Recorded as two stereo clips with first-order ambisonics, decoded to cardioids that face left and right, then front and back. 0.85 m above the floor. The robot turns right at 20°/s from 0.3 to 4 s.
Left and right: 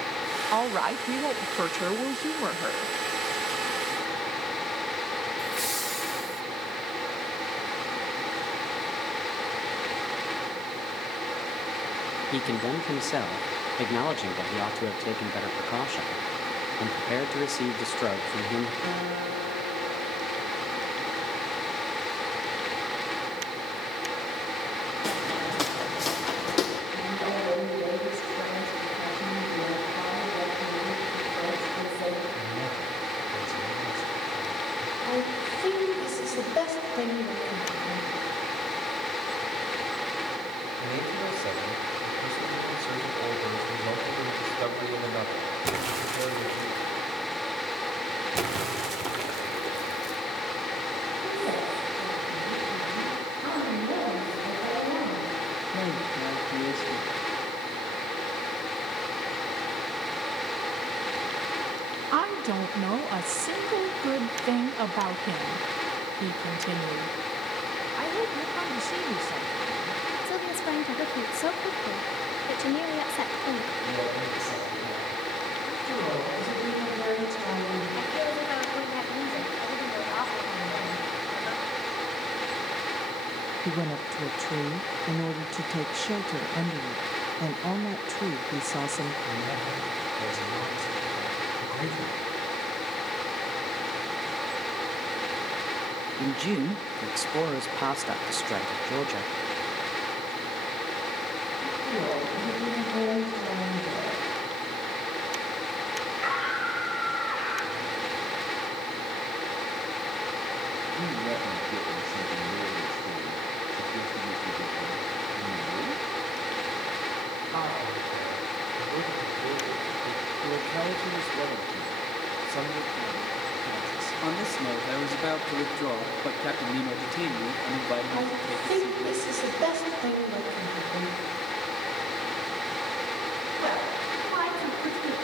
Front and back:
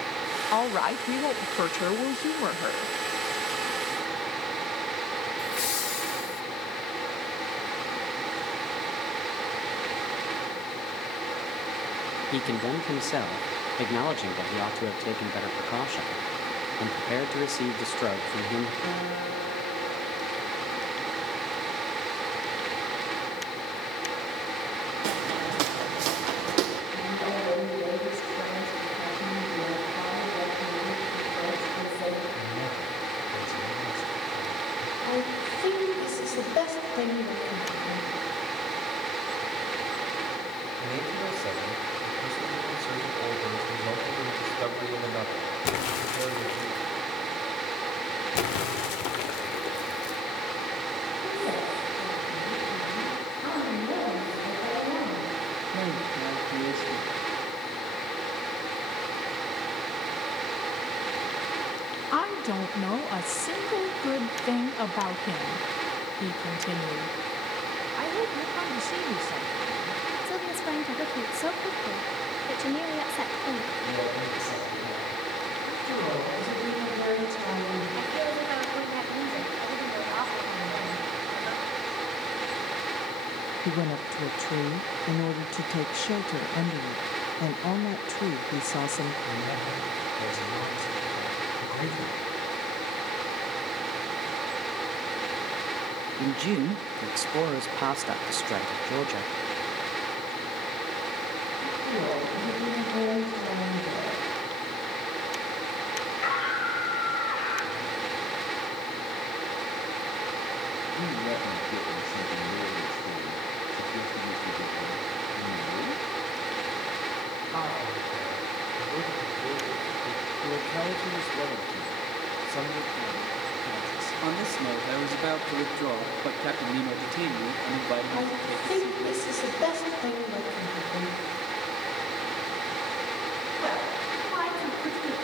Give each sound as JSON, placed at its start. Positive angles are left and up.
{"t": 0.5, "sound": "a woman speaking", "azimuth_deg": -35, "distance_m": 0.6}
{"t": 5.4, "sound": "laughter", "azimuth_deg": -10, "distance_m": 1.6}
{"t": 12.3, "sound": "a man speaking", "azimuth_deg": 30, "distance_m": 0.9}
{"t": 18.8, "sound": "a guitar", "azimuth_deg": -70, "distance_m": 5.0}
{"t": 25.0, "sound": "footsteps", "azimuth_deg": -175, "distance_m": 2.5}
{"t": 26.9, "sound": "a woman speaking", "azimuth_deg": -40, "distance_m": 10.0}
{"t": 32.3, "sound": "a man speaking", "azimuth_deg": -25, "distance_m": 3.5}
{"t": 35.0, "sound": "a woman speaking", "azimuth_deg": 10, "distance_m": 5.0}
{"t": 40.8, "sound": "a man speaking", "azimuth_deg": -125, "distance_m": 4.0}
{"t": 45.6, "sound": "an explosion", "azimuth_deg": -25, "distance_m": 1.7}
{"t": 51.2, "sound": "a woman speaking", "azimuth_deg": -45, "distance_m": 7.0}
{"t": 55.7, "sound": "a man speaking", "azimuth_deg": 140, "distance_m": 1.8}
{"t": 62.1, "sound": "a woman speaking", "azimuth_deg": -65, "distance_m": 0.8}
{"t": 68.0, "sound": "a woman speaking", "azimuth_deg": -165, "distance_m": 1.0}
{"t": 70.2, "sound": "a woman speaking", "azimuth_deg": 75, "distance_m": 1.0}
{"t": 73.8, "sound": "a man speaking", "azimuth_deg": -15, "distance_m": 9.0}
{"t": 75.7, "sound": "a woman speaking", "azimuth_deg": -15, "distance_m": 8.0}
{"t": 78.0, "sound": "a woman speaking", "azimuth_deg": 145, "distance_m": 2.5}
{"t": 83.7, "sound": "a woman speaking", "azimuth_deg": -5, "distance_m": 0.5}
{"t": 89.2, "sound": "a man speaking", "azimuth_deg": 5, "distance_m": 3.5}
{"t": 96.2, "sound": "a man speaking", "azimuth_deg": -160, "distance_m": 0.8}
{"t": 101.6, "sound": "a woman speaking", "azimuth_deg": 25, "distance_m": 7.0}
{"t": 106.2, "sound": "a scream", "azimuth_deg": -10, "distance_m": 4.5}
{"t": 111.0, "sound": "a man speaking", "azimuth_deg": -30, "distance_m": 1.6}
{"t": 117.5, "sound": "a man speaking", "azimuth_deg": -100, "distance_m": 2.5}
{"t": 120.4, "sound": "a man speaking", "azimuth_deg": -70, "distance_m": 1.1}
{"t": 124.2, "sound": "a man speaking", "azimuth_deg": 165, "distance_m": 1.5}
{"t": 128.1, "sound": "a woman speaking", "azimuth_deg": -55, "distance_m": 4.5}
{"t": 133.6, "sound": "a woman speaking", "azimuth_deg": -75, "distance_m": 7.5}